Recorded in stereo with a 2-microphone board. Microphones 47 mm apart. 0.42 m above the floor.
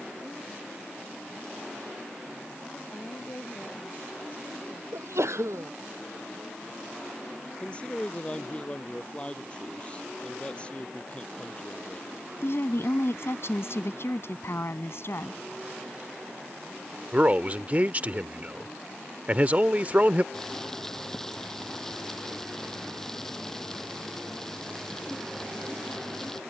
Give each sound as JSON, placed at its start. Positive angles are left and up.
{"t": 2.7, "sound": "a woman speaking", "side_deg": 45}
{"t": 4.9, "sound": "a sneeze", "side_deg": -75}
{"t": 7.6, "sound": "a man speaking", "side_deg": 20}
{"t": 12.4, "sound": "a woman speaking", "side_deg": 60}
{"t": 17.1, "sound": "a man speaking", "side_deg": -30}
{"t": 20.3, "sound": "boiling", "side_deg": 5}